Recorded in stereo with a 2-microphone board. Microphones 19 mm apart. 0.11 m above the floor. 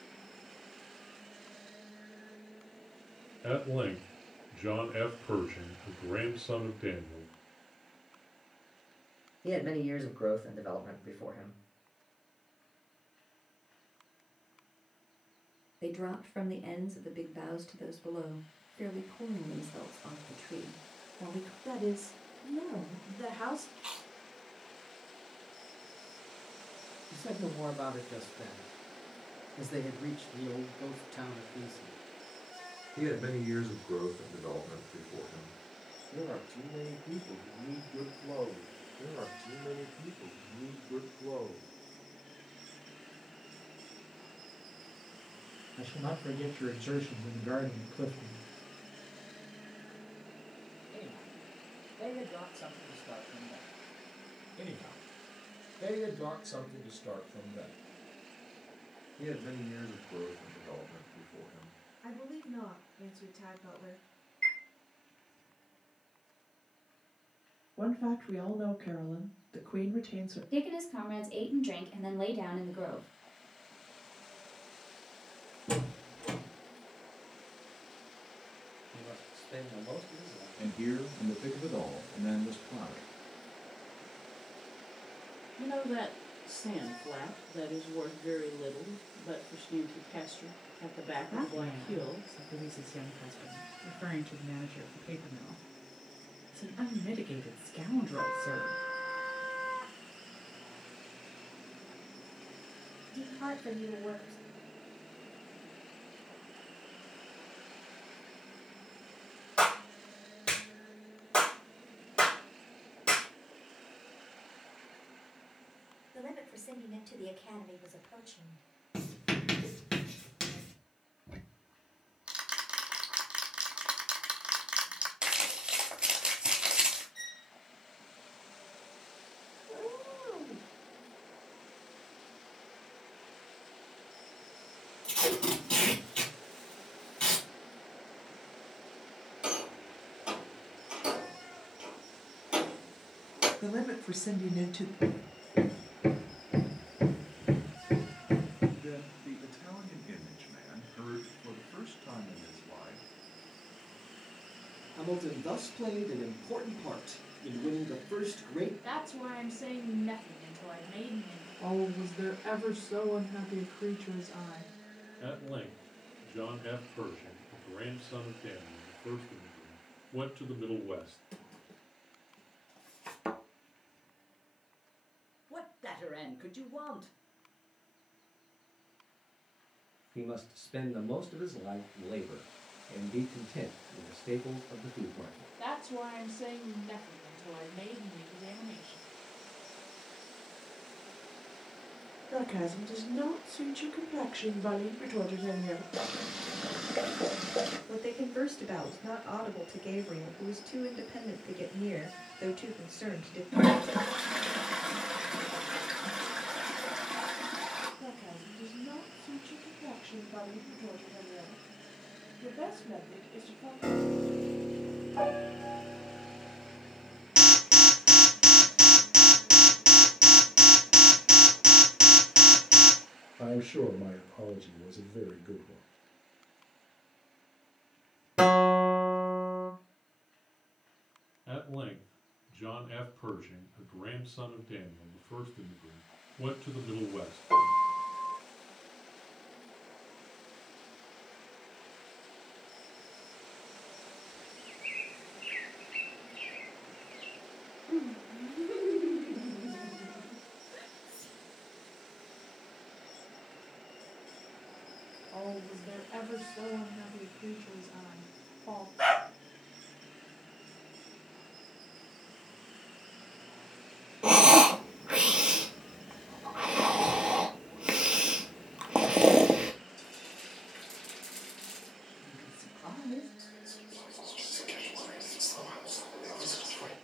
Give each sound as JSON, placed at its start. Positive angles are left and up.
{"t": 3.4, "sound": "a man speaking", "side_deg": -45, "distance_m": 1.4}
{"t": 9.4, "sound": "a man speaking", "side_deg": 20, "distance_m": 1.5}
{"t": 15.8, "sound": "a woman speaking", "side_deg": 5, "distance_m": 1.4}
{"t": 21.6, "sound": "a woman speaking", "side_deg": -10, "distance_m": 1.2}
{"t": 23.8, "sound": "chewing", "side_deg": -50, "distance_m": 0.9}
{"t": 27.1, "sound": "a man speaking", "side_deg": 15, "distance_m": 1.1}
{"t": 33.0, "sound": "a man speaking", "side_deg": 10, "distance_m": 1.7}
{"t": 36.1, "sound": "a man speaking", "side_deg": 25, "distance_m": 1.6}
{"t": 39.0, "sound": "a man speaking", "side_deg": 15, "distance_m": 1.1}
{"t": 45.8, "sound": "a man speaking", "side_deg": 15, "distance_m": 1.1}
{"t": 50.9, "sound": "a man speaking", "side_deg": 30, "distance_m": 1.9}
{"t": 54.6, "sound": "a man speaking", "side_deg": 5, "distance_m": 1.6}
{"t": 59.2, "sound": "a man speaking", "side_deg": 20, "distance_m": 1.7}
{"t": 62.0, "sound": "a woman speaking", "side_deg": 25, "distance_m": 1.5}
{"t": 64.4, "sound": "a chime", "side_deg": 50, "distance_m": 2.5}
{"t": 67.8, "sound": "a woman speaking", "side_deg": 30, "distance_m": 1.7}
{"t": 70.5, "sound": "a woman speaking", "side_deg": 35, "distance_m": 2.5}
{"t": 75.7, "sound": "a door slam", "side_deg": 60, "distance_m": 1.7}
{"t": 78.9, "sound": "a man speaking", "side_deg": 0, "distance_m": 1.9}
{"t": 80.6, "sound": "a man speaking", "side_deg": 40, "distance_m": 2.0}
{"t": 85.6, "sound": "a woman speaking", "side_deg": 50, "distance_m": 2.0}
{"t": 91.3, "sound": "a woman speaking", "side_deg": -35, "distance_m": 1.6}
{"t": 98.2, "sound": "a trumpet", "side_deg": 15, "distance_m": 0.8}
{"t": 103.1, "sound": "a woman speaking", "side_deg": -10, "distance_m": 1.3}
{"t": 109.6, "sound": "a clap", "side_deg": 70, "distance_m": 2.5}
{"t": 116.1, "sound": "a woman speaking", "side_deg": 20, "distance_m": 2.0}
{"t": 118.9, "sound": "writing", "side_deg": 35, "distance_m": 1.7}
{"t": 121.3, "sound": "ticking", "side_deg": -80, "distance_m": 0.8}
{"t": 125.2, "sound": "crumpling", "side_deg": -50, "distance_m": 1.2}
{"t": 127.2, "sound": "a violin", "side_deg": 15, "distance_m": 1.3}
{"t": 129.7, "sound": "a cat meowing", "side_deg": 0, "distance_m": 1.8}
{"t": 135.0, "sound": "tape being pulled", "side_deg": 45, "distance_m": 2.5}
{"t": 139.4, "sound": "a rattle", "side_deg": -60, "distance_m": 1.0}
{"t": 143.6, "sound": "a woman speaking", "side_deg": 35, "distance_m": 1.4}
{"t": 145.0, "sound": "hammering", "side_deg": 45, "distance_m": 0.6}
{"t": 148.8, "sound": "a man speaking", "side_deg": -5, "distance_m": 1.1}
{"t": 155.0, "sound": "a man speaking", "side_deg": -15, "distance_m": 1.3}
{"t": 158.8, "sound": "a woman speaking", "side_deg": -10, "distance_m": 1.2}
{"t": 161.6, "sound": "a woman speaking", "side_deg": -10, "distance_m": 1.1}
{"t": 165.2, "sound": "a man speaking", "side_deg": -5, "distance_m": 1.6}
{"t": 171.3, "sound": "a drawer", "side_deg": 55, "distance_m": 1.5}
{"t": 173.2, "sound": "a thud", "side_deg": -50, "distance_m": 0.8}
{"t": 175.5, "sound": "a man speaking", "side_deg": 25, "distance_m": 1.2}
{"t": 180.2, "sound": "a man speaking", "side_deg": -35, "distance_m": 1.9}
{"t": 185.6, "sound": "a woman speaking", "side_deg": 40, "distance_m": 2.5}
{"t": 192.3, "sound": "a woman speaking", "side_deg": 0, "distance_m": 1.3}
{"t": 195.9, "sound": "boiling", "side_deg": -20, "distance_m": 1.0}
{"t": 197.9, "sound": "a woman speaking", "side_deg": -45, "distance_m": 1.5}
{"t": 203.5, "sound": "a toilet flushing", "side_deg": -30, "distance_m": 0.9}
{"t": 208.0, "sound": "a woman speaking", "side_deg": -10, "distance_m": 1.3}
{"t": 213.8, "sound": "a piano", "side_deg": 40, "distance_m": 2.0}
{"t": 217.4, "sound": "an alarm", "side_deg": -45, "distance_m": 1.2}
{"t": 223.4, "sound": "a man speaking", "side_deg": -30, "distance_m": 1.2}
{"t": 228.4, "sound": "a guitar", "side_deg": -55, "distance_m": 1.3}
{"t": 231.5, "sound": "a man speaking", "side_deg": 10, "distance_m": 2.0}
{"t": 237.5, "sound": "a piano", "side_deg": -5, "distance_m": 1.7}
{"t": 244.3, "sound": "a bird", "side_deg": 50, "distance_m": 0.5}
{"t": 247.9, "sound": "laughter", "side_deg": 20, "distance_m": 1.4}
{"t": 251.1, "sound": "whispering", "side_deg": 55, "distance_m": 2.5}
{"t": 255.3, "sound": "a woman speaking", "side_deg": 50, "distance_m": 3.0}
{"t": 259.0, "sound": "a dog barking", "side_deg": 40, "distance_m": 1.3}
{"t": 264.2, "sound": "breathing", "side_deg": -55, "distance_m": 0.7}
{"t": 270.0, "sound": "frying", "side_deg": 25, "distance_m": 2.5}
{"t": 272.0, "sound": "a woman speaking", "side_deg": 60, "distance_m": 2.0}
{"t": 273.4, "sound": "whispering", "side_deg": 50, "distance_m": 2.0}